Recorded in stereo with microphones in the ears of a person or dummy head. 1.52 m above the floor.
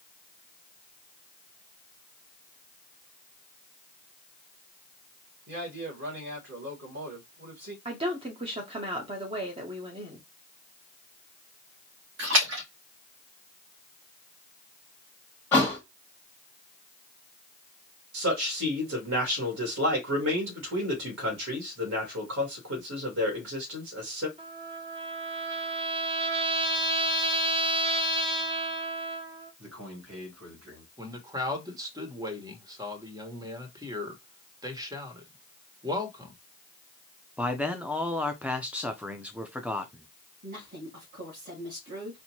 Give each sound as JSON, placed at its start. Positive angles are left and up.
{"t": 5.5, "sound": "a man speaking", "side_deg": -60, "distance_m": 2.0}
{"t": 7.8, "sound": "a woman speaking", "side_deg": -30, "distance_m": 0.8}
{"t": 12.2, "sound": "a splash", "side_deg": -70, "distance_m": 2.5}
{"t": 15.5, "sound": "a thud", "side_deg": 15, "distance_m": 1.4}
{"t": 18.1, "sound": "a man speaking", "side_deg": -90, "distance_m": 2.0}
{"t": 24.4, "sound": "a trumpet", "side_deg": -25, "distance_m": 1.2}
{"t": 29.6, "sound": "a man speaking", "side_deg": -85, "distance_m": 2.0}
{"t": 31.0, "sound": "a man speaking", "side_deg": -15, "distance_m": 1.3}
{"t": 37.4, "sound": "a man speaking", "side_deg": -10, "distance_m": 0.6}
{"t": 40.4, "sound": "a woman speaking", "side_deg": -50, "distance_m": 2.5}